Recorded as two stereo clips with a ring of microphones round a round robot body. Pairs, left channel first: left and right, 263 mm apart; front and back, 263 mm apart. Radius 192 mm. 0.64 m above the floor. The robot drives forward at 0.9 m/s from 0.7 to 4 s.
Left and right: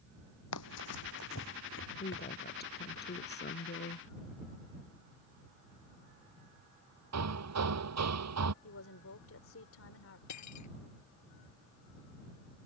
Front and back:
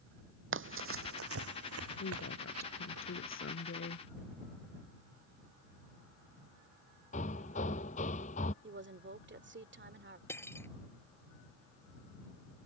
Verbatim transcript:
We all got to come to it someday. He was invoked at seed time in Harvard.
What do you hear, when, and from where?
0.5 s running footsteps: 140° left; by 3.0 s 155° left
2.0 s a woman speaking: 35° left; by 4.1 s 40° left
7.1 s hammering: 70° right
8.6 s a woman speaking: 135° left
10.3 s cutlery clinking: 80° left